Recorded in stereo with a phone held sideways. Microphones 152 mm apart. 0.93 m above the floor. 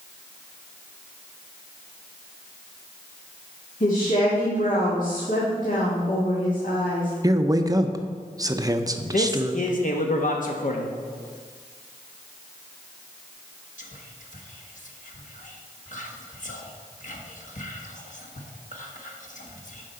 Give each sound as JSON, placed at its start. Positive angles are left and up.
{"t": 3.8, "sound": "a woman speaking", "side_deg": 60, "distance_m": 1.9}
{"t": 7.2, "sound": "a man speaking", "side_deg": -25, "distance_m": 0.6}
{"t": 9.1, "sound": "a man speaking", "side_deg": 60, "distance_m": 0.9}
{"t": 13.8, "sound": "whispering", "side_deg": 55, "distance_m": 1.5}